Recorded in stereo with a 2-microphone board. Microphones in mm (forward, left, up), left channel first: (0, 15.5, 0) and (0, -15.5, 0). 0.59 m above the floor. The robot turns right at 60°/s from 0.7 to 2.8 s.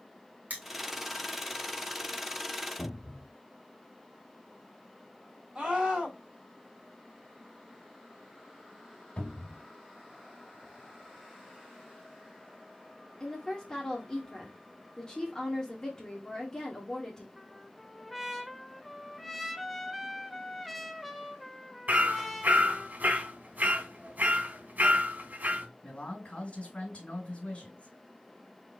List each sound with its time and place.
0.5 s crushing: 60° right (ahead or behind), 1.8 m
2.8 s a cupboard door: 45° left (ahead or behind), 1.7 m
5.5 s a scream: 15° right (ahead or behind), 2 m
9.2 s a cupboard door: 45° left (ahead or behind), 2.5 m
13.2 s a woman speaking: 25° left (ahead or behind), 1.5 m
17.4 s a trumpet: centre (ahead or behind), 0.6 m
21.9 s hammering: 70° right (ahead or behind), 1.3 m
25.8 s a man speaking: 40° left (ahead or behind), 3 m